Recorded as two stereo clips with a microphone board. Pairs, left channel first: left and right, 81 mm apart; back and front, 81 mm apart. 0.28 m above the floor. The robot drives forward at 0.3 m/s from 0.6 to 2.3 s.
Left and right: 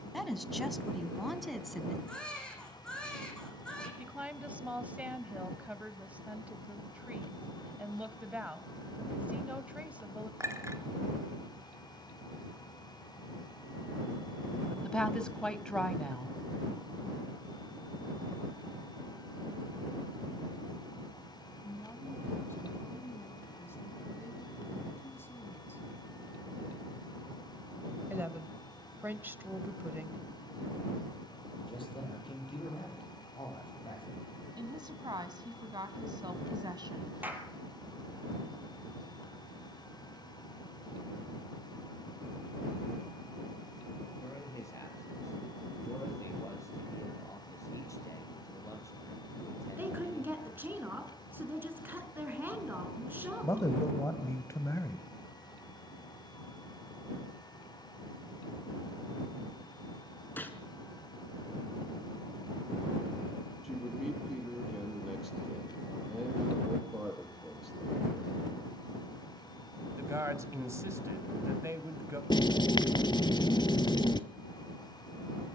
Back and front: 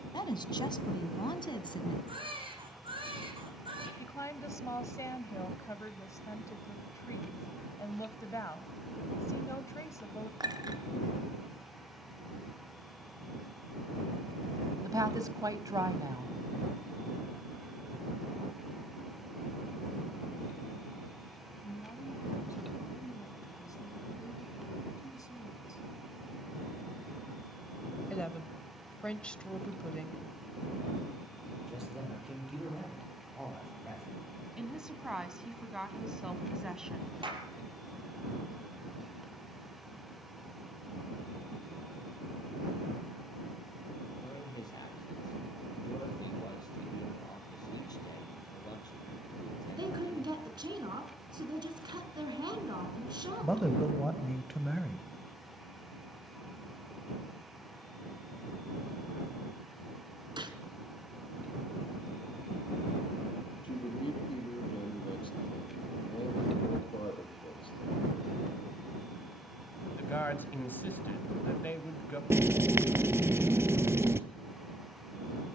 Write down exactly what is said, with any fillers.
That is just what he wanted, said Max. He climbed a small sandhill covered with stunted little trees and looked about, but could see no trace of the The path is quite dry now. Eleven. French strawberry pudding. Just then there came Peter Rabbit, all after Matthew. In his surprise, he forgot his self-possession. During his absence, Dorothy was to hear office each day until lunchtime to attend. They couldn't get the chain off, so they just cut their hand off in the shed. Mother will want me to marry. She would leave Peter again the next day, and in a more private place than before. The guards insisted that they would go.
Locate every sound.
0.1 s a woman speaking: straight behind, 1.8 m
2.1 s a baby crying: 10° left, 5.5 m
4.0 s a woman speaking: 155° right, 1.3 m
10.4 s a clink: 35° right, 2.5 m
14.8 s a woman speaking: 15° left, 1.6 m
21.6 s a woman speaking: 145° left, 2.5 m
28.1 s a woman speaking: 115° right, 1.3 m
31.7 s a man speaking: 85° left, 10 m
34.6 s a woman speaking: 80° right, 2.5 m
37.2 s a clap: 20° right, 6 m
44.2 s a man speaking: 140° left, 6 m
49.8 s a woman speaking: 25° right, 4 m
53.4 s a man speaking: 95° left, 1.8 m
60.4 s a gunshot: 25° left, 3 m
63.6 s a man speaking: 175° right, 7.5 m
70.0 s a man speaking: 125° right, 1.7 m
72.3 s writing: 60° left, 0.9 m